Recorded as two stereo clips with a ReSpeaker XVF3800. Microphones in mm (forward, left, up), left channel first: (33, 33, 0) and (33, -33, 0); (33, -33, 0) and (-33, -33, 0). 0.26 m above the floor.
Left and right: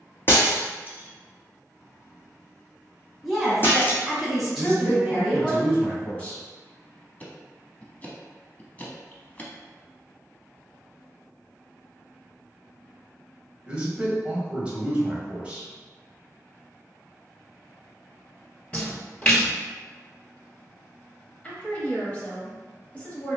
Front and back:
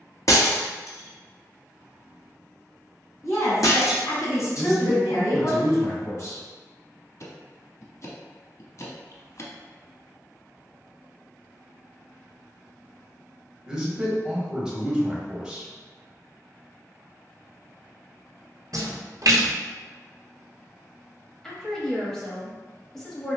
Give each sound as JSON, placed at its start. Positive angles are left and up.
{"t": 0.3, "sound": "breaking glass", "azimuth_deg": 30, "distance_m": 1.0}
{"t": 3.2, "sound": "a woman speaking", "azimuth_deg": 5, "distance_m": 1.9}
{"t": 4.6, "sound": "a man speaking", "azimuth_deg": 25, "distance_m": 1.8}
{"t": 7.2, "sound": "ticking", "azimuth_deg": 25, "distance_m": 0.7}
{"t": 13.7, "sound": "a man speaking", "azimuth_deg": -125, "distance_m": 1.0}
{"t": 18.7, "sound": "a splash", "azimuth_deg": 160, "distance_m": 0.9}
{"t": 21.4, "sound": "a woman speaking", "azimuth_deg": 75, "distance_m": 1.0}